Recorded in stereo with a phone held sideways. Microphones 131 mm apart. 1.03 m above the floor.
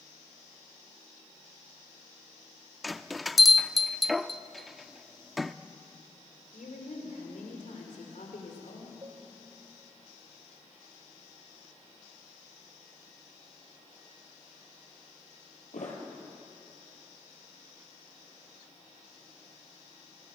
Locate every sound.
2.8 s a bell: centre (ahead or behind), 0.6 m
6.5 s a woman speaking: 75° left (ahead or behind), 4 m
9.0 s a cowbell: 35° right (ahead or behind), 2.0 m
15.7 s a thud: 70° left (ahead or behind), 5.5 m